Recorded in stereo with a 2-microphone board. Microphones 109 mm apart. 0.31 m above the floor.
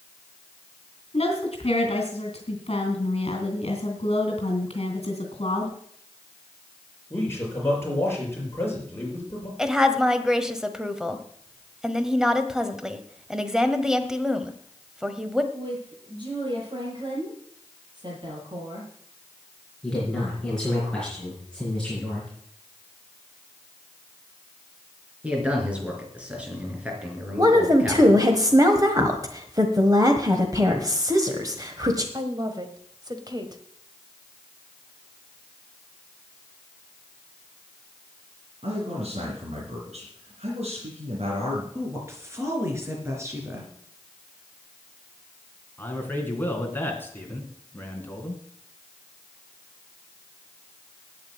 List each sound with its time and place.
1.1 s a woman speaking: 55° left (ahead or behind), 2.5 m
7.1 s a man speaking: 20° left (ahead or behind), 5 m
9.6 s a woman speaking: 5° right (ahead or behind), 1.3 m
15.5 s a woman speaking: 40° right (ahead or behind), 6.5 m
19.8 s a woman speaking: 5° left (ahead or behind), 5 m
25.2 s a man speaking: 10° right (ahead or behind), 4 m
27.4 s a woman speaking: 30° right (ahead or behind), 1.3 m
32.1 s a woman speaking: 35° right (ahead or behind), 1.6 m
38.6 s a man speaking: 75° right (ahead or behind), 3.5 m
41.8 s a woman speaking: 25° right (ahead or behind), 4 m
45.8 s a man speaking: 15° left (ahead or behind), 2.5 m